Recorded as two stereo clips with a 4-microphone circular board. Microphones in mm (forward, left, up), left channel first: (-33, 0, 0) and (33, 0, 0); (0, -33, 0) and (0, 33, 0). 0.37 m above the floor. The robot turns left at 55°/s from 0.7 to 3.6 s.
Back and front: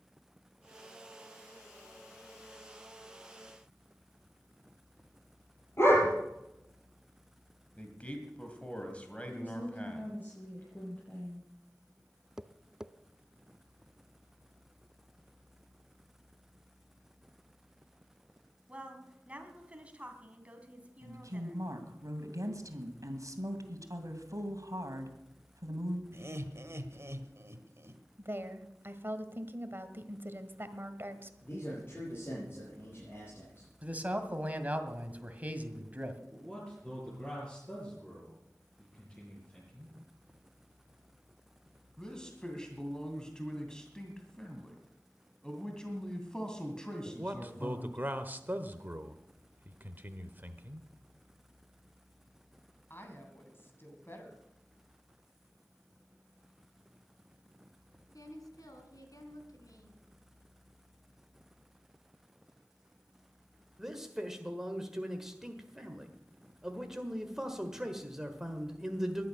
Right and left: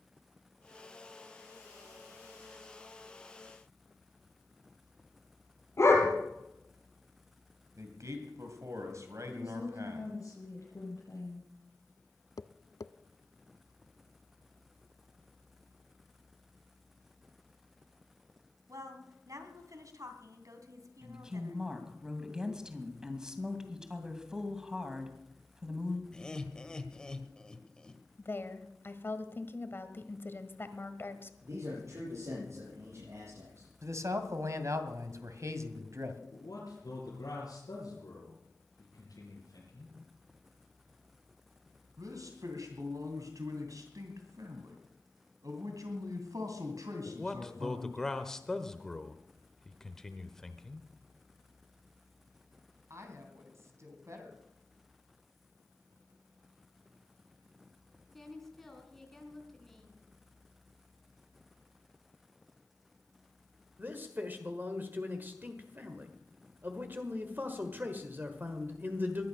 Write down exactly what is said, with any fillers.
A gate before us, right in our path. Well, now he will finish talking and go to his funeral dinner. King Mark rode against him and smote each other full hard for the moon. There, I fell to thinking about the incidents that marked our... These are true descendants of the ancient Aztecs. To the south, the land outlines were hazy with drift. What though the grass does grow? He continued thinking. This fish belongs to an extinct family, of which only fossil traces what are though found. The grass does grow? He continued thinking. I know what is still better. Standing still, he again looked at me. This fish belongs to an extinct family, of which only fossil traces are found in the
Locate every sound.
5.8 s a dog barking: 135° right, 4.5 m
7.8 s a man speaking: 115° left, 2.5 m
9.3 s a woman speaking: 125° right, 6.5 m
12.4 s tapping: 80° right, 0.5 m
18.7 s a woman speaking: 65° left, 2.5 m
21.0 s a woman speaking: 10° left, 2.5 m
26.1 s laughter: 15° right, 1.6 m
28.2 s a woman speaking: 45° right, 1.6 m
31.4 s a man speaking: 125° left, 8 m
33.8 s a man speaking: 60° left, 1.9 m
36.3 s a man speaking: 105° right, 7 m
42.0 s a man speaking: 100° left, 2.5 m
47.0 s a man speaking: 15° right, 1.0 m
52.9 s a woman speaking: 130° left, 3.5 m
58.1 s a woman speaking: 175° right, 3 m
63.8 s a man speaking: 75° left, 1.5 m